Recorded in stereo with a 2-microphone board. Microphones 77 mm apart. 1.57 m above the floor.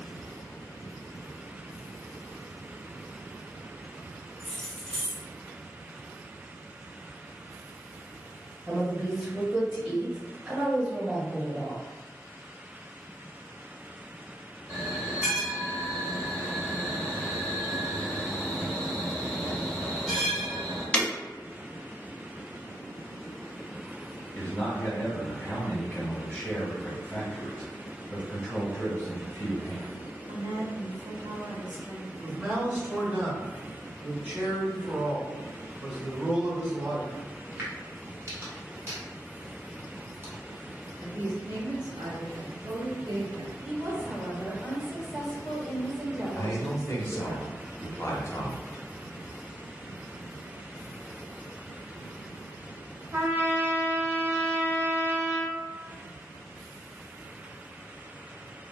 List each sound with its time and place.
4.4 s keys jangling: 10° left (ahead or behind), 1.0 m
8.7 s a woman speaking: 15° right (ahead or behind), 1.4 m
14.7 s a bell: 15° left (ahead or behind), 1.4 m
20.9 s breaking glass: 15° left (ahead or behind), 0.6 m
24.4 s a man speaking: 15° left (ahead or behind), 1.1 m
30.3 s a woman speaking: 75° right (ahead or behind), 1.1 m
32.2 s a man speaking: 15° right (ahead or behind), 1.3 m
37.6 s a crack: 30° right (ahead or behind), 1.1 m
41.0 s a woman speaking: 60° right (ahead or behind), 0.8 m
43.6 s a woman speaking: 5° right (ahead or behind), 1.0 m
46.4 s a man speaking: 35° left (ahead or behind), 0.7 m
53.1 s a trumpet: 25° right (ahead or behind), 0.5 m